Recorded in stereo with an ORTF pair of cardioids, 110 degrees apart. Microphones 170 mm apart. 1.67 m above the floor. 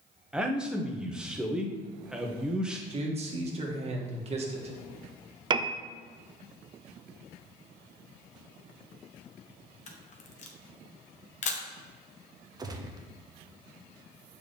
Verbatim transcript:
Answer me, you silly. Have you... Jude seized her hand and kissed it.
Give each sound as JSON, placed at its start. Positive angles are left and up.
{"t": 0.3, "sound": "a man speaking", "azimuth_deg": -5, "distance_m": 1.2}
{"t": 2.9, "sound": "a man speaking", "azimuth_deg": -40, "distance_m": 1.5}
{"t": 5.5, "sound": "a piano", "azimuth_deg": -30, "distance_m": 0.5}
{"t": 9.9, "sound": "a camera shutter", "azimuth_deg": 45, "distance_m": 1.1}
{"t": 12.6, "sound": "a gunshot", "azimuth_deg": -25, "distance_m": 0.8}